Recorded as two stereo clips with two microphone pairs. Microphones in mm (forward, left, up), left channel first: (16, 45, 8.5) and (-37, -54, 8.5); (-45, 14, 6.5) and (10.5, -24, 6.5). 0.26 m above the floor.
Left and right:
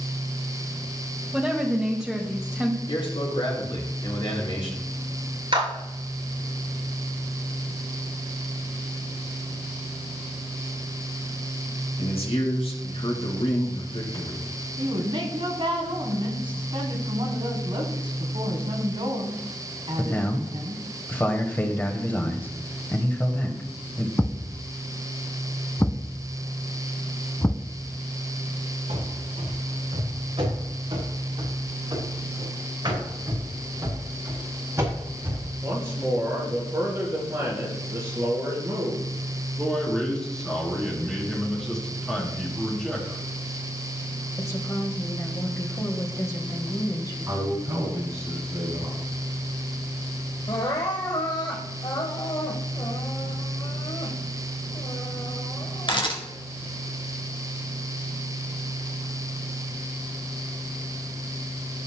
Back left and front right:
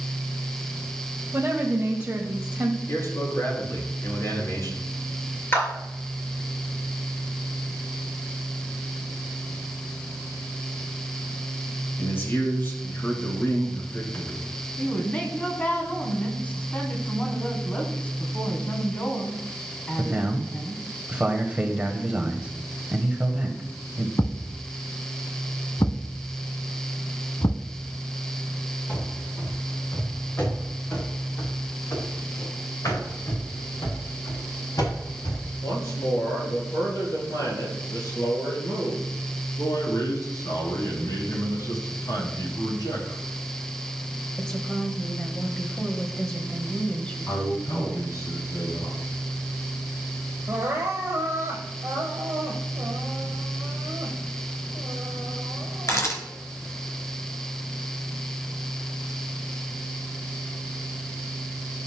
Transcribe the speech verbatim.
Whatever the nature of these temp- Here spoke rapidly and with animation. In his ears, he heard the ring of victory. He would make no bad ornament suspended from one of those locusts before his own door. But now, the fire faded out of his eyes, and he fell back. It Once more, the further the planet, the slower it moved. Though I raised his salary and made him an assistant timekeeper in Jekka. It surprised me that what before was desert and bluish. I will tell these as they are.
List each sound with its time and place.
1.3 s a woman speaking: 40° right, 1.4 m
2.9 s a man speaking: 95° left, 4.5 m
5.5 s a clap: 160° right, 5 m
12.0 s a man speaking: 90° left, 2.5 m
14.8 s a woman speaking: 150° right, 2 m
20.0 s a man speaking: 15° left, 1.4 m
24.2 s a thud: 130° left, 0.8 m
28.9 s running footsteps: 150° right, 5.5 m; by 35.5 s 170° left, 5 m
35.6 s a man speaking: 175° left, 4.5 m
39.6 s a man speaking: 145° left, 3.5 m
44.4 s a woman speaking: 80° left, 1.6 m
47.3 s a man speaking: 175° left, 6 m
50.5 s crying: 15° left, 2.5 m
55.9 s a camera shutter: 105° left, 2 m